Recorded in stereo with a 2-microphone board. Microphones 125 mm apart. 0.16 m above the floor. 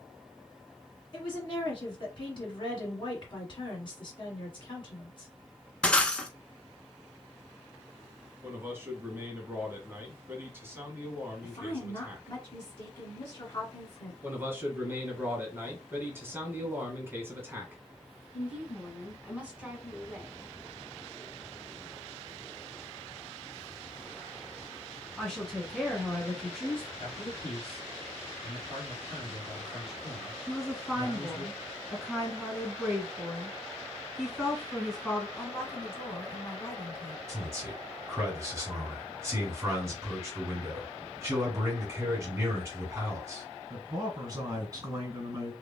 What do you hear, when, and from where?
1.1 s a woman speaking: 40° left (ahead or behind), 1.6 m
5.8 s breaking glass: 10° left (ahead or behind), 0.6 m
8.4 s a man speaking: 20° right (ahead or behind), 1.0 m
11.4 s a woman speaking: 35° left (ahead or behind), 1.9 m
14.2 s a man speaking: 20° right (ahead or behind), 1.2 m
18.3 s a woman speaking: 10° right (ahead or behind), 1.2 m
25.2 s a woman speaking: centre (ahead or behind), 1.0 m
27.0 s a man speaking: 45° left (ahead or behind), 1.4 m
30.5 s a woman speaking: 5° right (ahead or behind), 1.7 m
35.4 s a woman speaking: 30° left (ahead or behind), 1.4 m
37.3 s a man speaking: 20° right (ahead or behind), 1.6 m
43.7 s a man speaking: 30° right (ahead or behind), 1.4 m